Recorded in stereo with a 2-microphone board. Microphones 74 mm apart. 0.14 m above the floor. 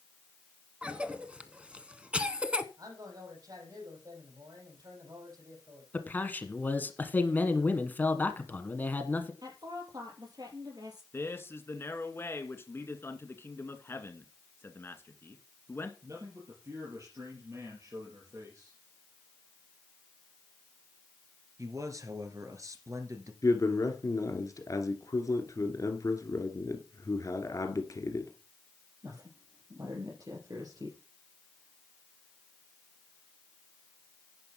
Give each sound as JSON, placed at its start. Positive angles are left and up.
{"t": 0.8, "sound": "a cough", "side_deg": -15, "distance_m": 1.1}
{"t": 2.8, "sound": "a man speaking", "side_deg": -60, "distance_m": 6.0}
{"t": 5.9, "sound": "a man speaking", "side_deg": 25, "distance_m": 1.4}
{"t": 9.4, "sound": "a woman speaking", "side_deg": -70, "distance_m": 4.0}
{"t": 11.1, "sound": "a man speaking", "side_deg": 35, "distance_m": 1.6}
{"t": 16.0, "sound": "a man speaking", "side_deg": -50, "distance_m": 4.0}
{"t": 21.6, "sound": "a man speaking", "side_deg": -50, "distance_m": 2.0}
{"t": 23.4, "sound": "a man speaking", "side_deg": 50, "distance_m": 2.0}
{"t": 29.0, "sound": "a woman speaking", "side_deg": -65, "distance_m": 4.0}